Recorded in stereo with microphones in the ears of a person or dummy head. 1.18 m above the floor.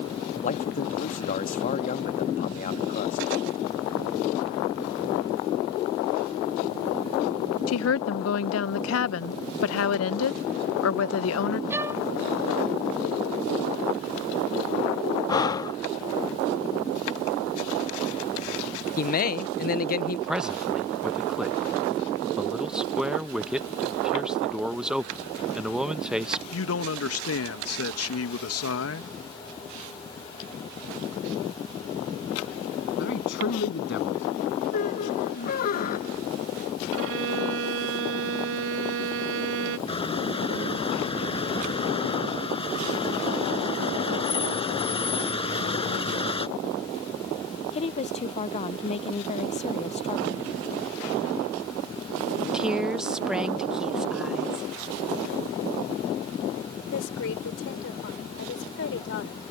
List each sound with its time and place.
0.4 s a man speaking: 45° left (ahead or behind)
7.7 s a woman speaking: 70° left (ahead or behind)
11.7 s a violin: 10° right (ahead or behind)
15.3 s breathing: 25° left (ahead or behind)
19.0 s a man speaking: 50° left (ahead or behind)
20.3 s a man speaking: centre (ahead or behind)
26.5 s a man speaking: 75° left (ahead or behind)
33.0 s a man speaking: 70° left (ahead or behind)
34.7 s a squeak: 55° left (ahead or behind)
36.9 s a violin: 70° right (ahead or behind)
39.9 s a squeak: 35° left (ahead or behind)
47.7 s a woman speaking: 40° left (ahead or behind)
52.4 s a woman speaking: centre (ahead or behind)
56.9 s a woman speaking: 75° left (ahead or behind)